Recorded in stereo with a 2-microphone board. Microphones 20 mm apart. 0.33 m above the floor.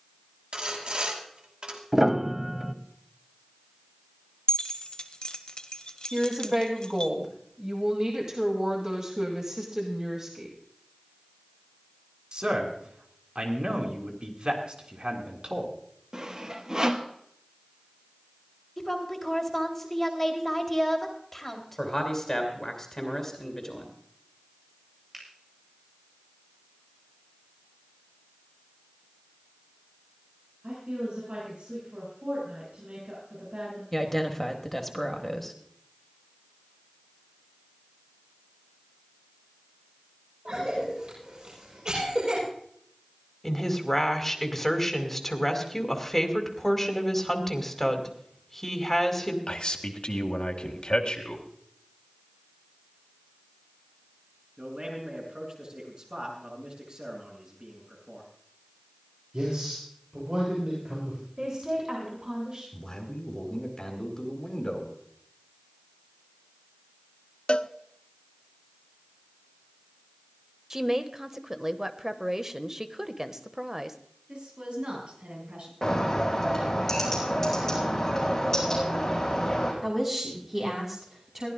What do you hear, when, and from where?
0.5 s sawing: 60° right (ahead or behind), 2.5 m
1.9 s a piano: 15° right (ahead or behind), 0.9 m
4.5 s keys jangling: 45° left (ahead or behind), 1.0 m
6.1 s a woman speaking: 35° right (ahead or behind), 1.7 m
12.3 s a man speaking: 60° right (ahead or behind), 3.5 m
16.1 s sawing: 35° right (ahead or behind), 1.4 m
18.8 s a woman speaking: 15° left (ahead or behind), 1.8 m
21.8 s a man speaking: 25° left (ahead or behind), 2.5 m
25.1 s a finger snap: 10° right (ahead or behind), 6 m
30.6 s a woman speaking: 80° right, 8.5 m
33.9 s a woman speaking: 10° left (ahead or behind), 1.6 m
40.5 s a cough: 45° right (ahead or behind), 7 m
43.4 s a woman speaking: 15° left (ahead or behind), 2 m
49.5 s a man speaking: 55° left (ahead or behind), 2.0 m
54.6 s a man speaking: 45° right (ahead or behind), 7.5 m
59.3 s a man speaking: 45° right (ahead or behind), 6 m
61.4 s a woman speaking: 40° right (ahead or behind), 3.5 m
62.7 s a man speaking: 35° left (ahead or behind), 4 m
67.5 s a cowbell: 75° left (ahead or behind), 0.5 m
70.7 s a woman speaking: 25° right (ahead or behind), 1.0 m
74.3 s a woman speaking: 70° right (ahead or behind), 8 m
75.8 s a bird: 25° left (ahead or behind), 4.5 m
79.8 s a woman speaking: 25° right (ahead or behind), 3 m